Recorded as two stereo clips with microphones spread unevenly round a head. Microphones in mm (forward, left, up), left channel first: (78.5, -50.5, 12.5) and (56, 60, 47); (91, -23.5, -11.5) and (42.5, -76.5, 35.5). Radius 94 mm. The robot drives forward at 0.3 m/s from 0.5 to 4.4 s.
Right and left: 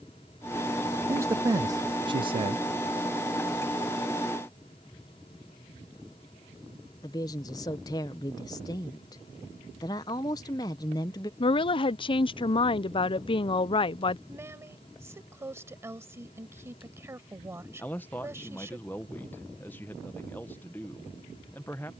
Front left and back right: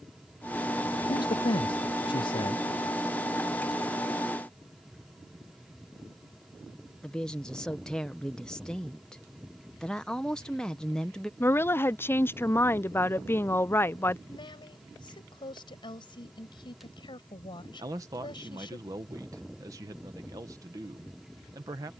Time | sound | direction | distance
1.1 | a man speaking | 40° left | ?
7.0 | a woman speaking | 145° right | ?
11.4 | a woman speaking | 35° right | ?
14.3 | a woman speaking | 40° left | ?
17.8 | a man speaking | 165° right | ?